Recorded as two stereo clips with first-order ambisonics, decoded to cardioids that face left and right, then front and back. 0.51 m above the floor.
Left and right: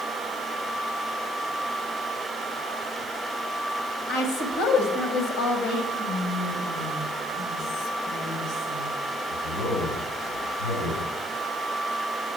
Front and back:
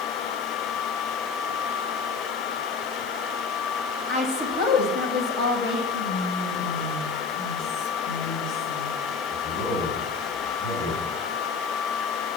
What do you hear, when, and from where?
4.1 s a woman speaking: 50° left, 3 m
5.9 s whispering: 60° left, 4 m
9.3 s a man speaking: 80° left, 5 m